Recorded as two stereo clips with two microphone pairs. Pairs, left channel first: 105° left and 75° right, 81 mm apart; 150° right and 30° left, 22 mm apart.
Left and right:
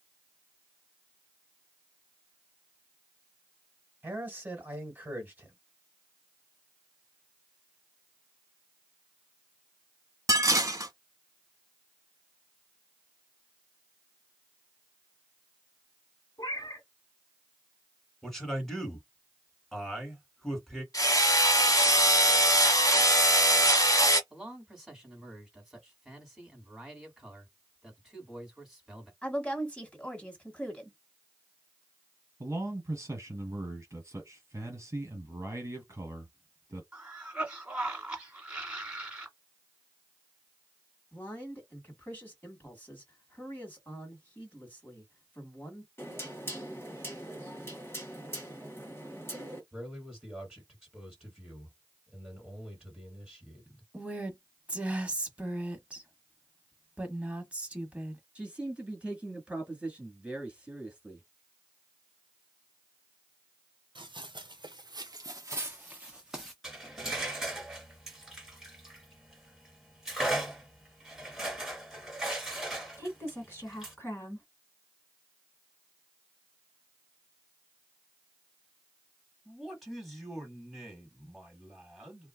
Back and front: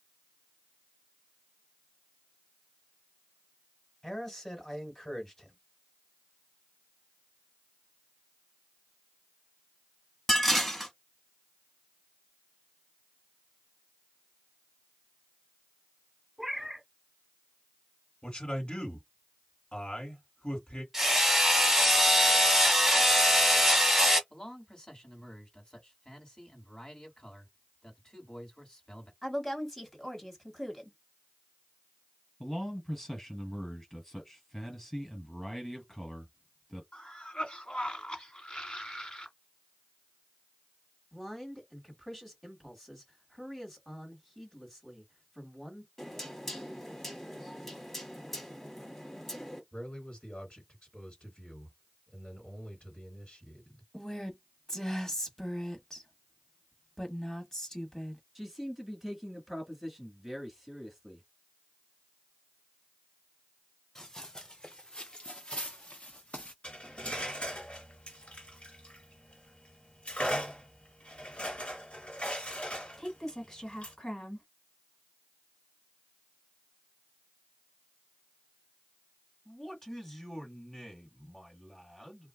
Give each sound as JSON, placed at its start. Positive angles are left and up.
{"t": 4.0, "sound": "a man speaking", "azimuth_deg": -115, "distance_m": 1.8}
{"t": 10.3, "sound": "dishes clattering", "azimuth_deg": -70, "distance_m": 1.1}
{"t": 16.4, "sound": "a cat meowing", "azimuth_deg": 115, "distance_m": 0.8}
{"t": 18.2, "sound": "a man speaking", "azimuth_deg": -170, "distance_m": 1.9}
{"t": 20.9, "sound": "hammering", "azimuth_deg": 110, "distance_m": 0.9}
{"t": 24.3, "sound": "a man speaking", "azimuth_deg": -155, "distance_m": 1.9}
{"t": 29.2, "sound": "a woman speaking", "azimuth_deg": 160, "distance_m": 1.5}
{"t": 32.4, "sound": "a man speaking", "azimuth_deg": -80, "distance_m": 2.0}
{"t": 36.9, "sound": "a cough", "azimuth_deg": -150, "distance_m": 1.9}
{"t": 41.1, "sound": "a man speaking", "azimuth_deg": 155, "distance_m": 1.5}
{"t": 46.0, "sound": "knocking", "azimuth_deg": 150, "distance_m": 1.4}
{"t": 49.7, "sound": "a man speaking", "azimuth_deg": -160, "distance_m": 2.0}
{"t": 53.9, "sound": "a woman speaking", "azimuth_deg": -130, "distance_m": 1.1}
{"t": 58.4, "sound": "a man speaking", "azimuth_deg": -40, "distance_m": 1.6}
{"t": 64.0, "sound": "running footsteps", "azimuth_deg": -80, "distance_m": 1.2}
{"t": 66.6, "sound": "cutlery clinking", "azimuth_deg": -160, "distance_m": 1.9}
{"t": 73.0, "sound": "a woman speaking", "azimuth_deg": 155, "distance_m": 1.9}
{"t": 79.5, "sound": "a man speaking", "azimuth_deg": -160, "distance_m": 1.7}